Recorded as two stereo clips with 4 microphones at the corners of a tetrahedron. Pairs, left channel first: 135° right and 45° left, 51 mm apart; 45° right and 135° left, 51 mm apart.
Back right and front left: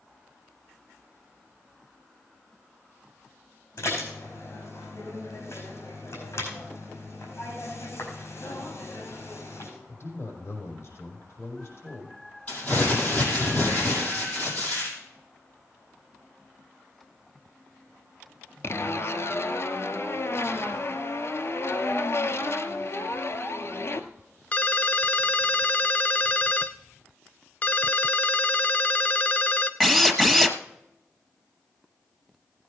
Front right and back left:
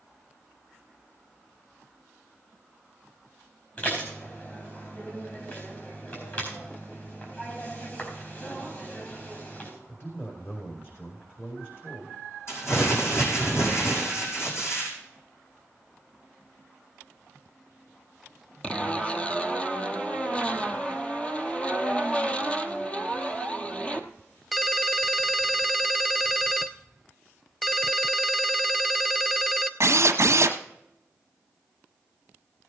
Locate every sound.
3.8 s dishes clattering: 100° right, 5 m
9.9 s a man speaking: 90° right, 5 m
12.5 s crumpling: 75° right, 5 m
18.6 s a zipper: 110° right, 1.0 m
24.5 s a ringtone: 135° right, 0.5 m
29.8 s a drill: 135° left, 1.1 m